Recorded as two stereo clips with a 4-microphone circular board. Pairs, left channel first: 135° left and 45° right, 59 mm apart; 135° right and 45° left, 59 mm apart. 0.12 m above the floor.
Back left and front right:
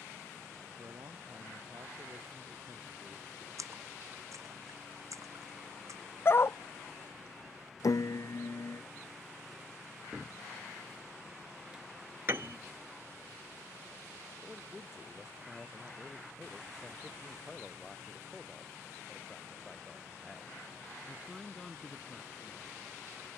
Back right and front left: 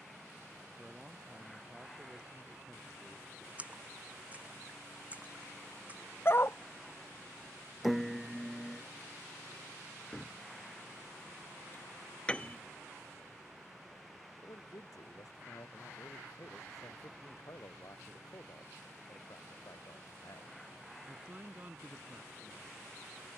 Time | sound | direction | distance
0.8 | a man speaking | 30° right | ?
3.6 | a splash | 20° right | ?
6.2 | a dog barking | straight behind | ?
7.8 | a piano | 135° left | ?
10.1 | a cupboard door | 115° right | ?
12.3 | a piano | 70° right | ?
14.4 | a man speaking | 135° right | ?
21.1 | a man speaking | 55° left | ?